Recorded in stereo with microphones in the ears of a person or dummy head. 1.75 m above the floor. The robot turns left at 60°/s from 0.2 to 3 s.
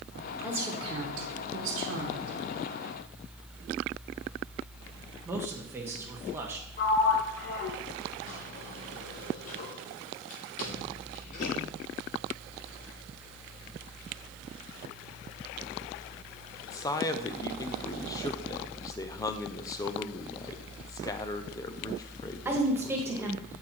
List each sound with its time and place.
0.4 s a woman speaking: 5° left, 1.3 m; by 2.3 s 110° right, 1.3 m
5.2 s a man speaking: 20° right (ahead or behind), 0.8 m
6.8 s a sliding door: 50° left (ahead or behind), 1.8 m
16.7 s a man speaking: 20° left (ahead or behind), 0.6 m
22.4 s a woman speaking: 20° right (ahead or behind), 1.3 m